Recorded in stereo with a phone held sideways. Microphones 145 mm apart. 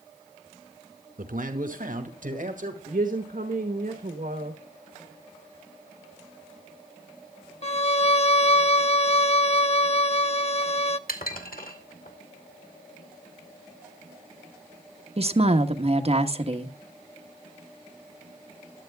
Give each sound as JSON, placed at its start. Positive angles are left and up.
{"t": 1.2, "sound": "a man speaking", "side_deg": -70, "distance_m": 1.5}
{"t": 2.9, "sound": "a woman speaking", "side_deg": -70, "distance_m": 1.2}
{"t": 7.6, "sound": "a violin", "side_deg": 45, "distance_m": 0.6}
{"t": 11.1, "sound": "dishes clattering", "side_deg": 85, "distance_m": 2.0}
{"t": 15.2, "sound": "a woman speaking", "side_deg": -45, "distance_m": 1.3}